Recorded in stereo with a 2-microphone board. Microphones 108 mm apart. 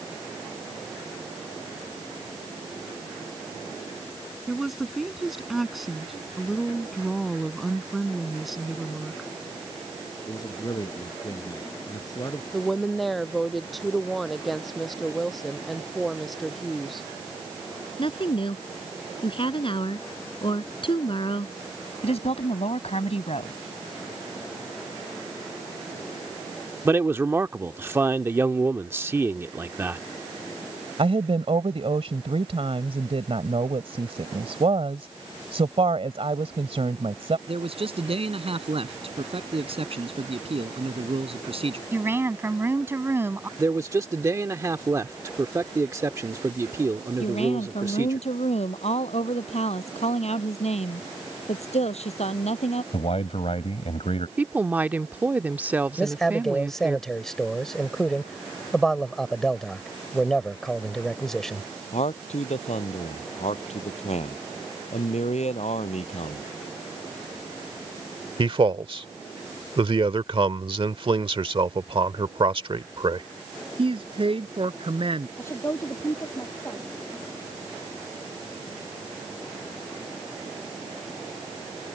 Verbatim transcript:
There was the faintest accent, a little drawl of unfriendliness in the remark. It was a brilliantly filmed and a flood of... The women there voted two to one against Mister Wilson and for Mister Hughes. Nothing new. In half an hour, or tomorrow. It is built on the Lower Carmody Road. But it was remarkable to find a young woman seeing it like that. I had been over the ocean three times and did not know what seasickness was, so far as I was concerned myself. There was just a day and a half left to perfect the exceptions for the appeal under the rules of procedure. He ran from room to room. There was just a day and a half left to perfect the exceptions for the appeal under he the rules of procedure. He ran from room to room all over the palace, calling out his name. But still, she saw nothing else. A wide variety and greater... People might employ themselves Miss in the Abigail's sanitary stores, including a bottle of Apodeldoc, were never called into requisition. Hark to the thunder, hark to the tramp. A myriad army come. He falls. The other comes and flings herself upon her prostrate prey. He's paid for command. I should go to the princess myself.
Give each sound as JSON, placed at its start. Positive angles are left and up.
{"t": 4.5, "sound": "a woman speaking", "side_deg": 0}
{"t": 10.3, "sound": "a man speaking", "side_deg": 35}
{"t": 12.5, "sound": "a woman speaking", "side_deg": 0}
{"t": 18.0, "sound": "a woman speaking", "side_deg": 50}
{"t": 22.0, "sound": "a woman speaking", "side_deg": 70}
{"t": 26.9, "sound": "a man speaking", "side_deg": -20}
{"t": 31.0, "sound": "a woman speaking", "side_deg": -60}
{"t": 37.5, "sound": "a man speaking", "side_deg": -60}
{"t": 41.9, "sound": "a woman speaking", "side_deg": -20}
{"t": 43.6, "sound": "a man speaking", "side_deg": -30}
{"t": 47.2, "sound": "a woman speaking", "side_deg": 75}
{"t": 52.9, "sound": "a man speaking", "side_deg": 65}
{"t": 54.4, "sound": "a woman speaking", "side_deg": -15}
{"t": 56.0, "sound": "a man speaking", "side_deg": 5}
{"t": 61.9, "sound": "a man speaking", "side_deg": 80}
{"t": 68.4, "sound": "a man speaking", "side_deg": -50}
{"t": 73.8, "sound": "a man speaking", "side_deg": -55}
{"t": 75.4, "sound": "a woman speaking", "side_deg": 25}